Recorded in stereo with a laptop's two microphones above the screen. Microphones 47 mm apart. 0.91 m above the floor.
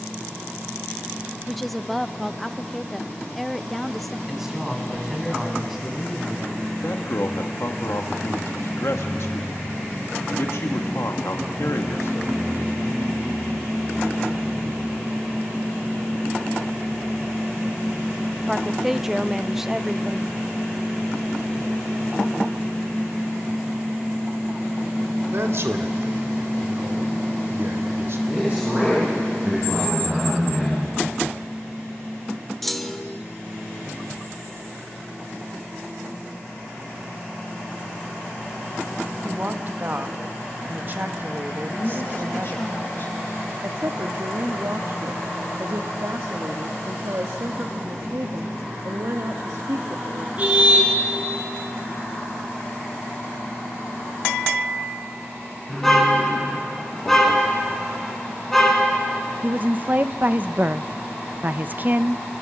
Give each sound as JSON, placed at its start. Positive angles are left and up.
{"t": 1.5, "sound": "a woman speaking", "side_deg": 0, "distance_m": 0.8}
{"t": 4.3, "sound": "a man speaking", "side_deg": -5, "distance_m": 6.0}
{"t": 6.7, "sound": "a man speaking", "side_deg": 65, "distance_m": 1.5}
{"t": 18.5, "sound": "a woman speaking", "side_deg": -10, "distance_m": 0.5}
{"t": 25.3, "sound": "a man speaking", "side_deg": -60, "distance_m": 2.0}
{"t": 28.3, "sound": "a man speaking", "side_deg": -25, "distance_m": 8.5}
{"t": 32.6, "sound": "a clunk", "side_deg": 5, "distance_m": 0.9}
{"t": 39.2, "sound": "a woman speaking", "side_deg": -45, "distance_m": 1.2}
{"t": 41.7, "sound": "a woman speaking", "side_deg": 40, "distance_m": 7.5}
{"t": 43.6, "sound": "a woman speaking", "side_deg": -70, "distance_m": 1.2}
{"t": 50.4, "sound": "a car horn", "side_deg": -30, "distance_m": 7.0}
{"t": 55.7, "sound": "a car horn", "side_deg": 5, "distance_m": 6.0}
{"t": 59.4, "sound": "a woman speaking", "side_deg": -35, "distance_m": 0.6}